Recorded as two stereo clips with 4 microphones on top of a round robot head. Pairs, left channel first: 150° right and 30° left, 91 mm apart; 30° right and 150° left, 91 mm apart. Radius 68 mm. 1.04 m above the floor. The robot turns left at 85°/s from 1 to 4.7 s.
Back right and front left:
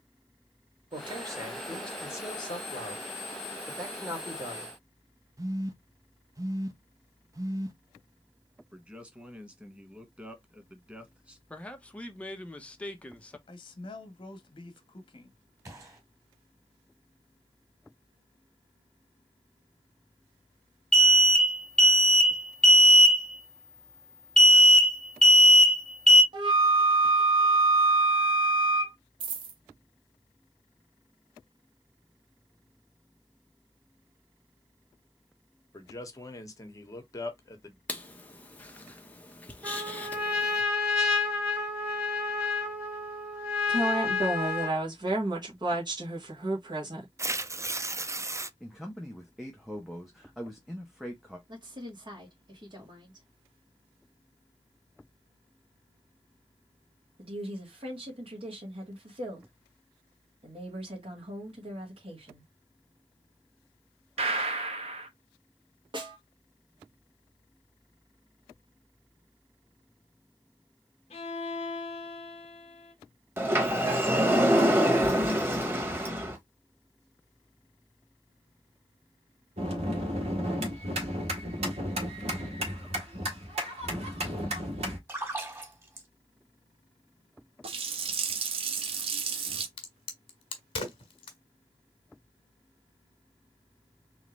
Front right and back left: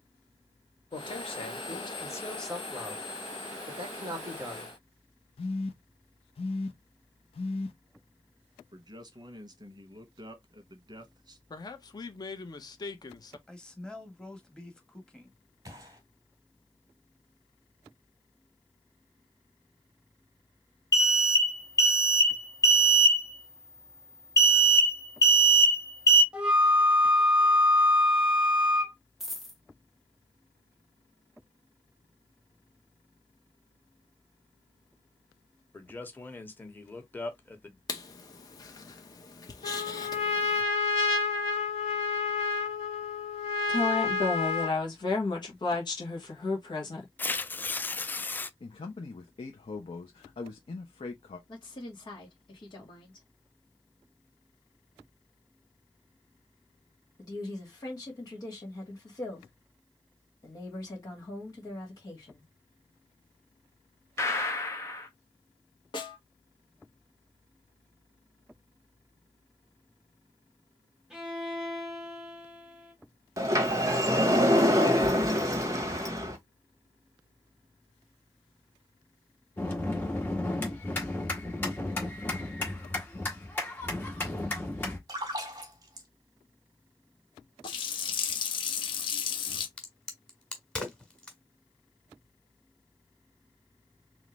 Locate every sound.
0.9 s a man speaking: 5° left, 1.9 m; by 4.7 s 50° left, 1.9 m
5.4 s a phone buzzing: 20° right, 0.8 m
8.7 s a man speaking: 110° left, 1.3 m
11.5 s a man speaking: 75° right, 1.0 m
13.5 s a man speaking: 115° right, 1.3 m
15.7 s a gunshot: 90° left, 1.9 m
20.9 s an alarm: 65° right, 1.2 m
26.3 s a flute: 70° left, 1.8 m
29.2 s a dropped coin: 60° left, 0.7 m
35.7 s a man speaking: 100° right, 1.4 m
37.9 s writing: 75° right, 1.1 m
39.6 s a trumpet: 40° right, 2 m
43.7 s a woman speaking: straight ahead, 1.6 m
47.2 s tearing paper: 20° left, 0.5 m
48.6 s a man speaking: 55° right, 0.9 m
51.5 s a woman speaking: straight ahead, 1.8 m
57.2 s a woman speaking: 20° left, 2.5 m
64.2 s a gunshot: 30° left, 1.0 m
65.9 s a snare drum: straight ahead, 1.7 m
71.1 s a violin: 130° right, 1.0 m
73.4 s a sliding door: 95° left, 1.3 m
79.6 s a bell: 35° left, 2 m
85.1 s a splash: 100° left, 1.5 m
87.6 s a running tap: 5° left, 0.8 m
89.8 s a crack: 115° right, 1.6 m